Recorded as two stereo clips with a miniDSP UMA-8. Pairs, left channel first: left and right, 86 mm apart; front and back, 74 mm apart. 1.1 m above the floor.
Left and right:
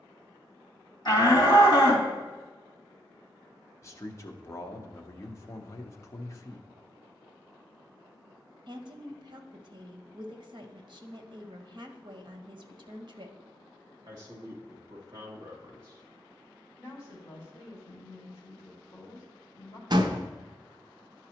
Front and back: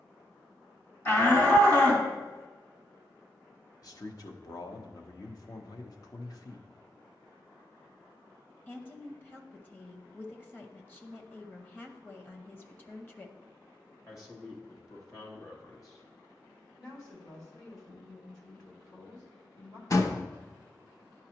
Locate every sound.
1.1 s a shout: 50° left, 2 m
3.8 s a man speaking: 35° left, 0.8 m
8.7 s a woman speaking: 60° right, 1.0 m
14.1 s a man speaking: 40° right, 1.5 m
16.8 s a woman speaking: 40° left, 2.5 m
19.9 s a door slam: 50° right, 0.6 m